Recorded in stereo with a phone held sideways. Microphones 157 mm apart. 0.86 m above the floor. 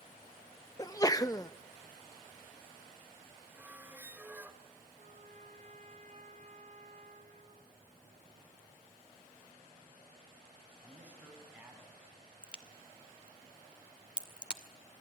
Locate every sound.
0.8 s a sneeze: 25° left (ahead or behind), 0.7 m
3.5 s a squeak: 10° right (ahead or behind), 1.6 m
5.0 s a trumpet: 45° right (ahead or behind), 3 m
10.8 s a man speaking: 10° right (ahead or behind), 6 m
12.4 s a crack: 5° left (ahead or behind), 2 m